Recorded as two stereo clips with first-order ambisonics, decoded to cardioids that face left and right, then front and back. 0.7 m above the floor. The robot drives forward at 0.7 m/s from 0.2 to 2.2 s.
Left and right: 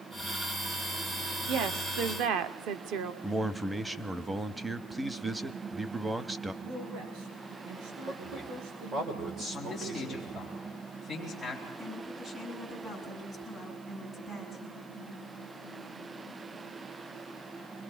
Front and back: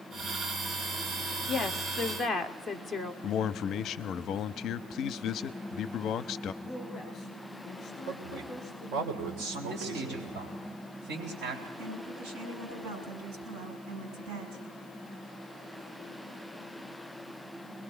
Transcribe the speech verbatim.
Yes, there's that, said Cyril. For more information or to volunteer, please visit LibriVox dot org. Probably on this stage of thought, things happen.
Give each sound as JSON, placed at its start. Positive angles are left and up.
{"t": 1.5, "sound": "a woman speaking", "azimuth_deg": -65, "distance_m": 1.5}
{"t": 3.2, "sound": "a man speaking", "azimuth_deg": -15, "distance_m": 0.7}
{"t": 6.6, "sound": "a man speaking", "azimuth_deg": -60, "distance_m": 9.5}
{"t": 8.1, "sound": "a man speaking", "azimuth_deg": -155, "distance_m": 3.5}
{"t": 9.5, "sound": "a man speaking", "azimuth_deg": -165, "distance_m": 4.0}
{"t": 11.8, "sound": "a woman speaking", "azimuth_deg": -165, "distance_m": 7.0}